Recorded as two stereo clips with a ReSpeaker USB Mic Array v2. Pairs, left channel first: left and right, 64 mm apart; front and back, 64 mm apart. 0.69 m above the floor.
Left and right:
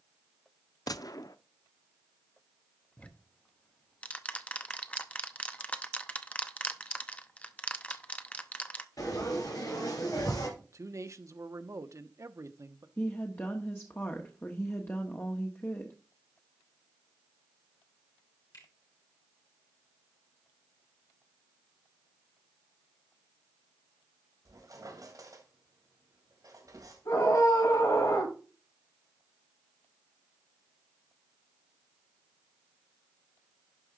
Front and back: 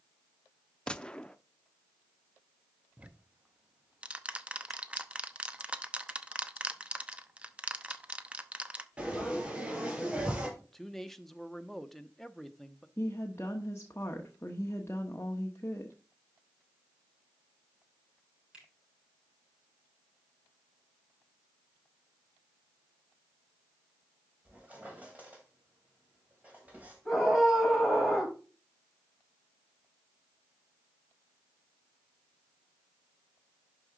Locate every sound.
0.9 s a gunshot: 75° left, 0.5 m
3.0 s ticking: 135° left, 0.7 m
9.0 s frying: 110° left, 3 m
10.6 s a man speaking: 85° right, 0.8 m
13.0 s a woman speaking: 40° left, 1.1 m
18.5 s a finger snap: 105° left, 6.5 m
24.4 s a squeak: 115° right, 3 m
27.1 s a scream: 95° left, 5.5 m